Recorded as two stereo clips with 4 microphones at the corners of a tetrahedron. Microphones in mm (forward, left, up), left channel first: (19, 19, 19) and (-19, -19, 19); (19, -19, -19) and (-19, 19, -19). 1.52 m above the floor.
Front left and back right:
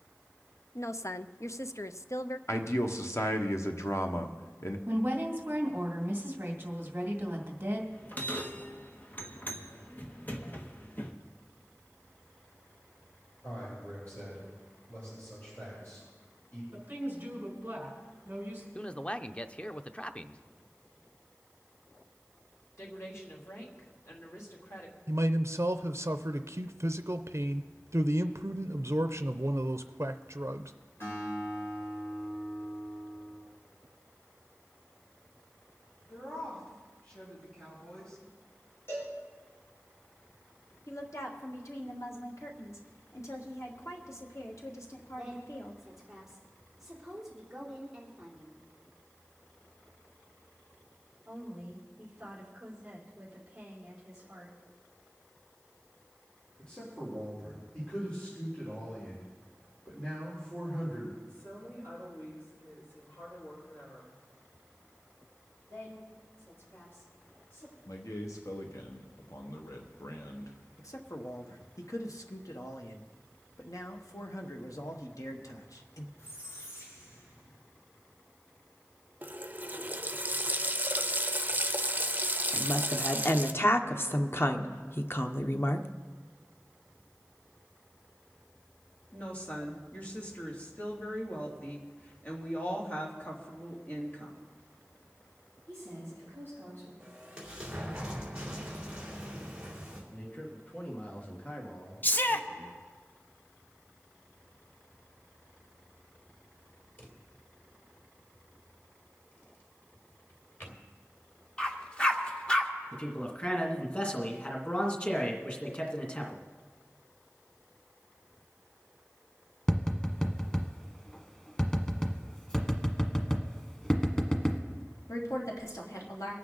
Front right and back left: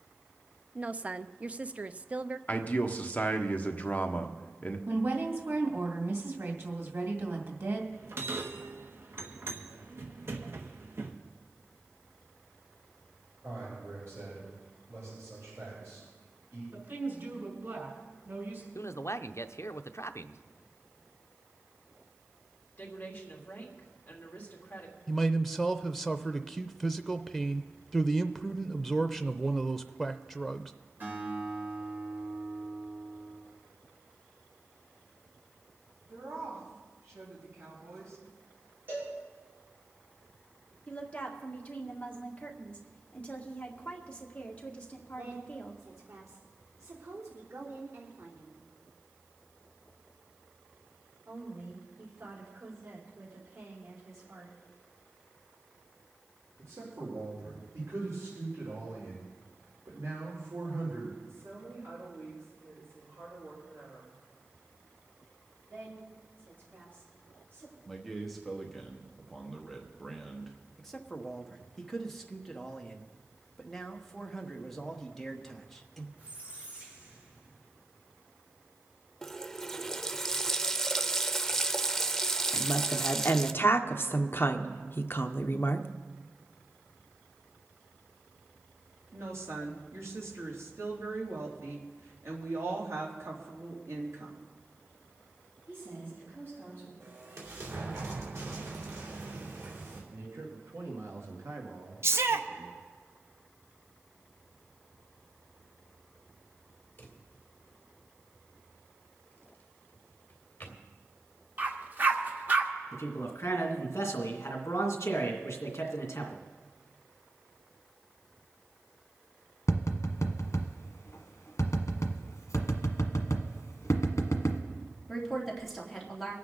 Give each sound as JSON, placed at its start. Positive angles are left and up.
{"t": 0.8, "sound": "a woman speaking", "azimuth_deg": 75, "distance_m": 0.6}
{"t": 2.5, "sound": "a man speaking", "azimuth_deg": 15, "distance_m": 1.2}
{"t": 4.9, "sound": "a woman speaking", "azimuth_deg": 175, "distance_m": 2.5}
{"t": 7.9, "sound": "a bell", "azimuth_deg": 100, "distance_m": 1.2}
{"t": 13.4, "sound": "a man speaking", "azimuth_deg": 100, "distance_m": 8.0}
{"t": 16.7, "sound": "a woman speaking", "azimuth_deg": 165, "distance_m": 5.0}
{"t": 18.8, "sound": "a man speaking", "azimuth_deg": -25, "distance_m": 0.6}
{"t": 22.8, "sound": "a woman speaking", "azimuth_deg": 15, "distance_m": 3.0}
{"t": 25.1, "sound": "a man speaking", "azimuth_deg": -135, "distance_m": 0.5}
{"t": 31.0, "sound": "a guitar", "azimuth_deg": 85, "distance_m": 8.0}
{"t": 36.1, "sound": "a woman speaking", "azimuth_deg": 115, "distance_m": 7.5}
{"t": 38.9, "sound": "a cowbell", "azimuth_deg": 90, "distance_m": 7.0}
{"t": 40.9, "sound": "a woman speaking", "azimuth_deg": 20, "distance_m": 1.9}
{"t": 45.2, "sound": "a woman speaking", "azimuth_deg": 145, "distance_m": 3.5}
{"t": 51.2, "sound": "a woman speaking", "azimuth_deg": 145, "distance_m": 4.5}
{"t": 56.6, "sound": "a man speaking", "azimuth_deg": 120, "distance_m": 4.0}
{"t": 61.2, "sound": "a woman speaking", "azimuth_deg": 105, "distance_m": 8.0}
{"t": 65.7, "sound": "a woman speaking", "azimuth_deg": 90, "distance_m": 8.5}
{"t": 67.8, "sound": "a man speaking", "azimuth_deg": 45, "distance_m": 1.3}
{"t": 70.8, "sound": "a man speaking", "azimuth_deg": 40, "distance_m": 1.1}
{"t": 76.2, "sound": "a squeak", "azimuth_deg": 75, "distance_m": 5.0}
{"t": 79.2, "sound": "a running tap", "azimuth_deg": -120, "distance_m": 0.6}
{"t": 82.5, "sound": "a woman speaking", "azimuth_deg": 0, "distance_m": 0.9}
{"t": 89.1, "sound": "a woman speaking", "azimuth_deg": 110, "distance_m": 3.0}
{"t": 95.7, "sound": "a woman speaking", "azimuth_deg": 95, "distance_m": 8.5}
{"t": 97.0, "sound": "an explosion", "azimuth_deg": 155, "distance_m": 3.5}
{"t": 100.1, "sound": "a man speaking", "azimuth_deg": 110, "distance_m": 1.7}
{"t": 102.0, "sound": "a shout", "azimuth_deg": 100, "distance_m": 0.9}
{"t": 107.0, "sound": "a drawer", "azimuth_deg": 5, "distance_m": 2.0}
{"t": 111.6, "sound": "a dog barking", "azimuth_deg": 110, "distance_m": 1.3}
{"t": 112.9, "sound": "a man speaking", "azimuth_deg": -15, "distance_m": 2.5}
{"t": 119.7, "sound": "tapping", "azimuth_deg": -30, "distance_m": 1.2}
{"t": 125.1, "sound": "a woman speaking", "azimuth_deg": 45, "distance_m": 3.0}